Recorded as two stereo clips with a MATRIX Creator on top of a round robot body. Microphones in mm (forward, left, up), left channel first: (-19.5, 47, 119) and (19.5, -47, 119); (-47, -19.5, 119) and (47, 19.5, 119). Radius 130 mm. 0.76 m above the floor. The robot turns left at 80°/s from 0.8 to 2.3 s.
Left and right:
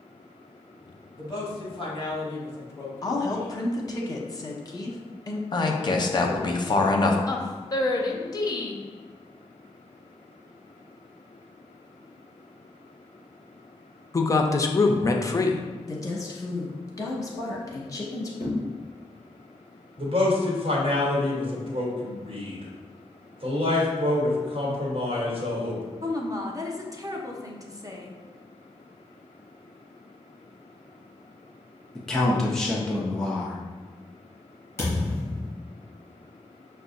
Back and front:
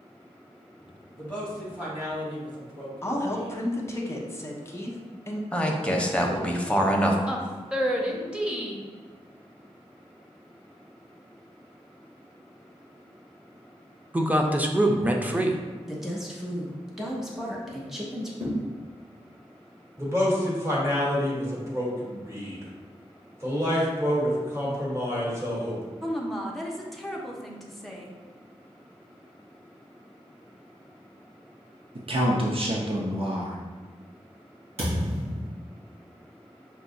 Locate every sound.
1.1 s a man speaking: 145° left, 1.7 m; by 3.5 s 55° left, 1.7 m
3.0 s a woman speaking: 150° left, 0.8 m
5.5 s a man speaking: 130° left, 0.7 m
7.3 s a woman speaking: 100° left, 0.8 m
14.1 s a woman speaking: 85° left, 0.6 m
15.9 s a woman speaking: 105° left, 1.1 m
18.4 s a thud: 70° left, 0.7 m
20.0 s a man speaking: 40° right, 1.3 m
26.0 s a woman speaking: 70° right, 0.8 m
31.9 s a man speaking: 30° left, 0.6 m
34.8 s a thud: 50° left, 1.9 m